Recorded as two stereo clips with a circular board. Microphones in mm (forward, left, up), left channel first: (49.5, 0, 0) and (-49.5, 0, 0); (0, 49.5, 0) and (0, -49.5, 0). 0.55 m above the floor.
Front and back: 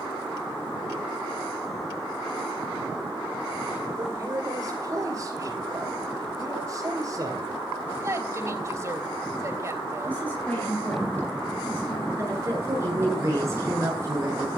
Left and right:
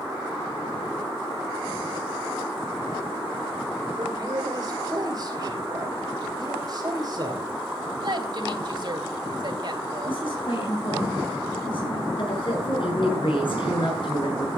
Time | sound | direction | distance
4.0 | a man speaking | 130° right | 3 m
8.0 | a woman speaking | 125° right | 2.5 m
10.1 | a woman speaking | 75° left | 4.5 m
12.2 | a woman speaking | 120° left | 8 m